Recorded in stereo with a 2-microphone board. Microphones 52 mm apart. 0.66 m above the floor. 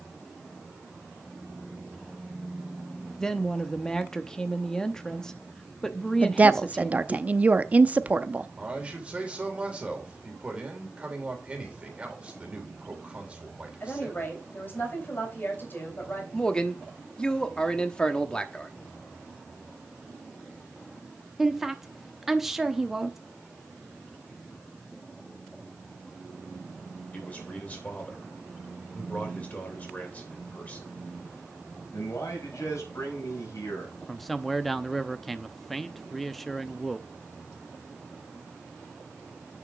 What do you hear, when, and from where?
3.2 s a woman speaking: 15° left (ahead or behind), 0.9 m
6.2 s a woman speaking: 30° right (ahead or behind), 0.6 m
8.6 s a man speaking: 25° right (ahead or behind), 3 m
13.8 s a woman speaking: 40° left (ahead or behind), 3.5 m
16.3 s a man speaking: 20° left (ahead or behind), 0.9 m
21.4 s a woman speaking: 5° right (ahead or behind), 0.9 m
27.1 s a man speaking: 35° left (ahead or behind), 3 m
31.9 s a man speaking: 80° left, 4.5 m
34.1 s a man speaking: centre (ahead or behind), 0.6 m